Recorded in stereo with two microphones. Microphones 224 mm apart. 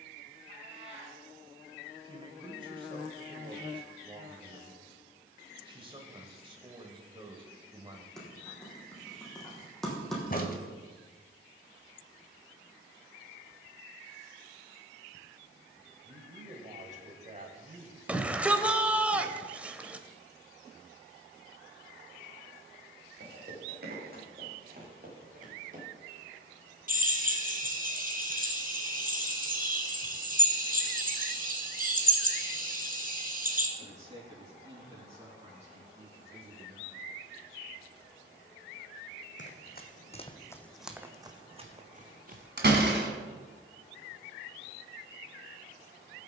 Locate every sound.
0.5 s a cat meowing: 30° right (ahead or behind), 6 m
2.0 s a man speaking: 20° right (ahead or behind), 1.6 m
8.2 s typing on a keyboard: centre (ahead or behind), 4 m
10.3 s a crack: 40° left (ahead or behind), 1.4 m
16.0 s a man speaking: 35° right (ahead or behind), 1.7 m
18.1 s a shout: 5° right (ahead or behind), 0.9 m
23.2 s footsteps: 45° right (ahead or behind), 5.5 m; by 25.8 s 35° right (ahead or behind), 4.5 m
26.9 s a drill: 40° right (ahead or behind), 1.5 m
33.8 s a man speaking: 25° right (ahead or behind), 5 m
39.4 s running footsteps: 55° left (ahead or behind), 1.2 m; by 42.5 s 40° right (ahead or behind), 1.7 m
42.6 s a door slam: 50° right (ahead or behind), 1.7 m